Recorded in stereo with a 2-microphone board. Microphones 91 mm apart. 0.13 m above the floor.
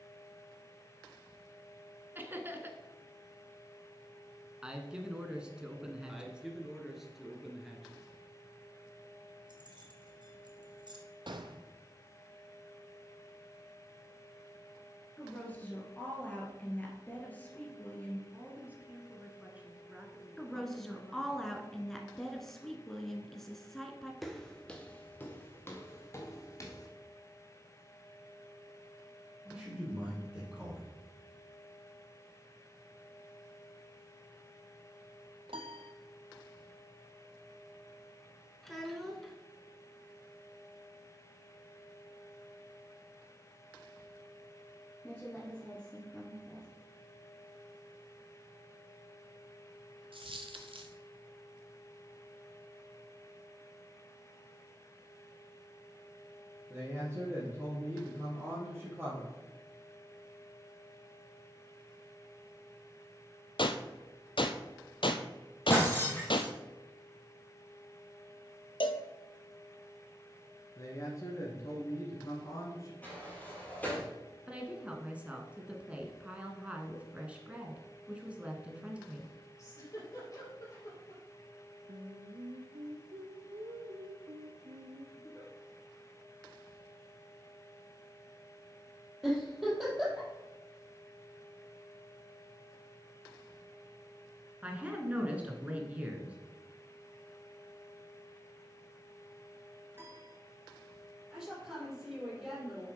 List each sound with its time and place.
2.1 s laughter: 25° right (ahead or behind), 1.2 m
4.6 s a man speaking: 10° right (ahead or behind), 1.1 m
6.1 s a man speaking: 5° right (ahead or behind), 1.8 m
9.5 s keys jangling: 55° right (ahead or behind), 1.5 m
11.3 s a gunshot: 60° right (ahead or behind), 0.9 m
15.2 s a woman speaking: 20° left (ahead or behind), 2.5 m
18.3 s a woman speaking: 15° right (ahead or behind), 1.9 m
20.4 s a woman speaking: 5° left (ahead or behind), 1.3 m
24.2 s footsteps: centre (ahead or behind), 1.4 m; by 26.9 s 35° left (ahead or behind), 2.5 m
29.4 s a man speaking: 10° right (ahead or behind), 4.5 m
35.5 s a piano: 75° right (ahead or behind), 0.8 m
38.6 s a child speaking: centre (ahead or behind), 0.9 m
45.0 s a woman speaking: 15° left (ahead or behind), 2 m
50.1 s a dropped coin: 75° right (ahead or behind), 1.0 m
56.7 s a man speaking: 15° right (ahead or behind), 3.5 m
63.6 s a gunshot: 65° left (ahead or behind), 0.7 m
65.7 s breaking glass: 25° left (ahead or behind), 2.5 m
68.8 s a cowbell: 70° left (ahead or behind), 0.8 m
70.8 s a man speaking: 35° left (ahead or behind), 1.9 m
73.0 s a sliding door: 15° left (ahead or behind), 3.5 m
74.5 s a woman speaking: 15° right (ahead or behind), 1.1 m
79.6 s a giggle: 35° left (ahead or behind), 3.5 m
81.9 s singing: 85° right, 0.9 m
85.2 s a giggle: 20° left (ahead or behind), 3 m
89.2 s a giggle: 5° right (ahead or behind), 4 m
94.6 s a man speaking: 15° right (ahead or behind), 1.8 m
99.9 s a piano: 25° right (ahead or behind), 1.6 m
101.3 s a woman speaking: 5° right (ahead or behind), 4.5 m